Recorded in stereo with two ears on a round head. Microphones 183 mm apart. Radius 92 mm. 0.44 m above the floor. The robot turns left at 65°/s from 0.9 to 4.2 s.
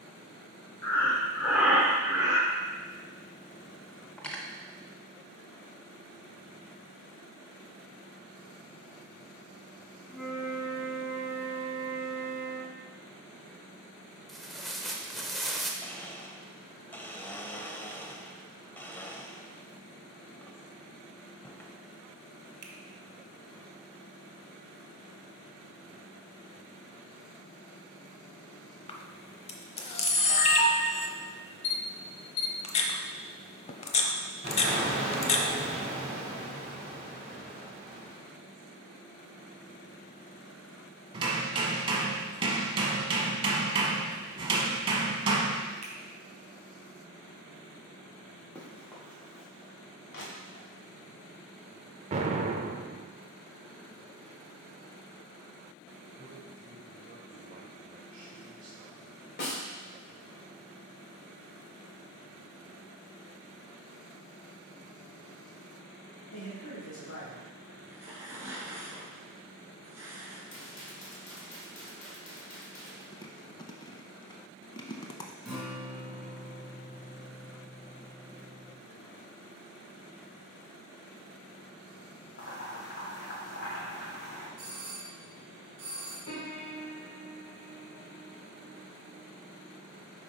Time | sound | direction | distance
0.8 | breathing | 10° left (ahead or behind) | 1.2 m
4.2 | cutlery clinking | 5° left (ahead or behind) | 0.8 m
10.1 | a flute | centre (ahead or behind) | 2.5 m
14.3 | tearing paper | centre (ahead or behind) | 0.7 m
15.8 | a blender | 10° left (ahead or behind) | 0.6 m
22.6 | a finger snap | 55° right (ahead or behind) | 1.1 m
28.9 | a camera shutter | 30° left (ahead or behind) | 0.7 m
34.4 | an explosion | 30° right (ahead or behind) | 3 m
41.1 | hammering | 25° right (ahead or behind) | 0.9 m
45.8 | a finger snap | 35° right (ahead or behind) | 2.5 m
48.5 | running footsteps | 5° left (ahead or behind) | 1.9 m
50.1 | crushing | 60° left (ahead or behind) | 1.6 m
52.1 | an explosion | 35° right (ahead or behind) | 0.6 m
56.2 | a man speaking | 40° right (ahead or behind) | 1.6 m
59.4 | a snare drum | 50° left (ahead or behind) | 1.9 m
66.3 | a man speaking | 65° left (ahead or behind) | 2.5 m
67.8 | tearing paper | 15° right (ahead or behind) | 1.9 m
70.5 | a rattle | 65° left (ahead or behind) | 3 m
73.1 | chewing | 20° left (ahead or behind) | 0.7 m
75.5 | a guitar | centre (ahead or behind) | 2 m
82.4 | boiling | 60° left (ahead or behind) | 2 m
84.6 | a doorbell | 30° right (ahead or behind) | 2.5 m
86.3 | a piano | 30° left (ahead or behind) | 2.5 m